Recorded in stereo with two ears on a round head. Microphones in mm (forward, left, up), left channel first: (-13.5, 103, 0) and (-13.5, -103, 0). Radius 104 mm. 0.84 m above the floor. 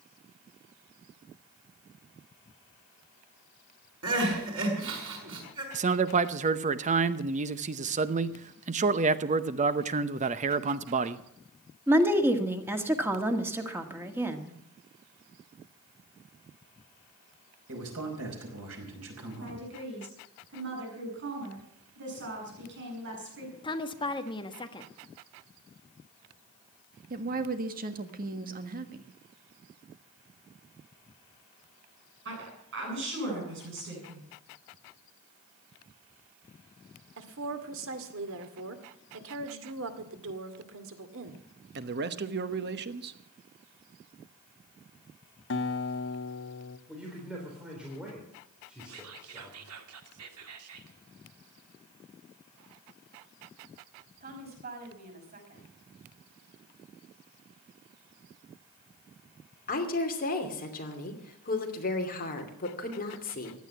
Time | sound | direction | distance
4.0 | crying | 60° right (ahead or behind) | 6.5 m
5.7 | a man speaking | 30° right (ahead or behind) | 0.7 m
11.9 | a woman speaking | 10° right (ahead or behind) | 1.4 m
17.7 | a man speaking | 60° right (ahead or behind) | 5 m
19.4 | a woman speaking | 55° right (ahead or behind) | 7 m
23.6 | a woman speaking | 20° left (ahead or behind) | 1.3 m
27.1 | a woman speaking | 40° right (ahead or behind) | 1.5 m
32.2 | a woman speaking | 60° right (ahead or behind) | 9 m
37.2 | a woman speaking | 60° right (ahead or behind) | 2.0 m
41.8 | a man speaking | 45° right (ahead or behind) | 1.0 m
45.5 | a guitar | 55° left (ahead or behind) | 1.2 m
46.9 | a man speaking | 5° right (ahead or behind) | 3.5 m
48.9 | whispering | 75° right (ahead or behind) | 2.5 m
54.2 | a woman speaking | 45° right (ahead or behind) | 6.5 m
59.7 | a woman speaking | 40° left (ahead or behind) | 2.5 m